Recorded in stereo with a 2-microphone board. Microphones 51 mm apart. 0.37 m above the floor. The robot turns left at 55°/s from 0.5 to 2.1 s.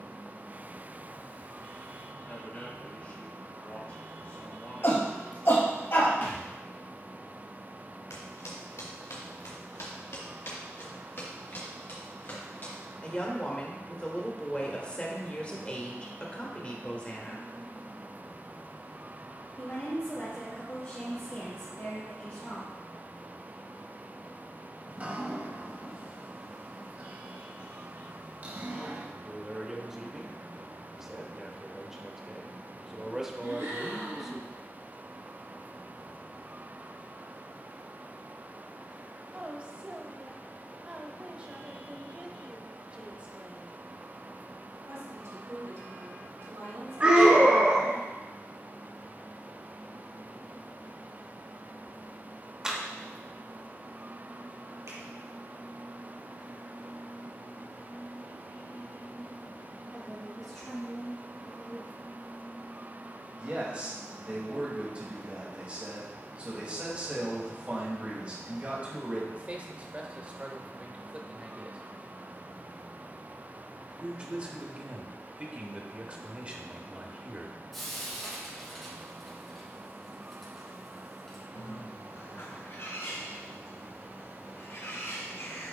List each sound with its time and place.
2.3 s a man speaking: 35° left (ahead or behind), 2 m
4.8 s a shout: 50° left (ahead or behind), 2.5 m
6.2 s a thud: 40° left (ahead or behind), 3 m
8.1 s footsteps: 75° left (ahead or behind), 1.9 m; by 12.8 s 35° left (ahead or behind), 3.5 m
13.0 s a woman speaking: 25° left (ahead or behind), 1.3 m
19.6 s a woman speaking: 35° left (ahead or behind), 1.6 m
24.9 s dripping: 35° right (ahead or behind), 1.0 m
29.1 s a man speaking: 10° right (ahead or behind), 0.9 m
33.4 s a gasp: 80° right, 2.5 m
39.3 s a woman speaking: 25° right (ahead or behind), 1.0 m
44.9 s a woman speaking: 70° right (ahead or behind), 3.5 m
47.0 s a scream: 30° right (ahead or behind), 1.7 m
52.6 s a clap: 15° right (ahead or behind), 1.1 m
54.9 s a finger snap: 70° right (ahead or behind), 3 m
59.9 s a woman speaking: 5° left (ahead or behind), 3.5 m
63.4 s a man speaking: 30° right (ahead or behind), 2 m
69.3 s a man speaking: 30° right (ahead or behind), 0.9 m
74.0 s a man speaking: 25° right (ahead or behind), 0.9 m
77.7 s frying: 5° left (ahead or behind), 3.5 m
81.5 s a bird: 65° left (ahead or behind), 1.3 m